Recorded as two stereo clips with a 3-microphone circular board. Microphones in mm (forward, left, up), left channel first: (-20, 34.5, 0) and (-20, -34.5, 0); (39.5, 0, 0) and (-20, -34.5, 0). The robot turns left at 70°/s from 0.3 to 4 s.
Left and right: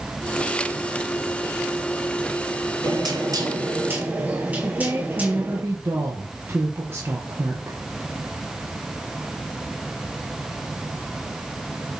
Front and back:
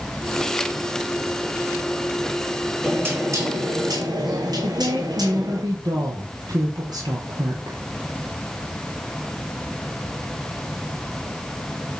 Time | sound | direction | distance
2.8 | knocking | 75° right | 7.5 m
4.6 | a woman speaking | 140° right | 6 m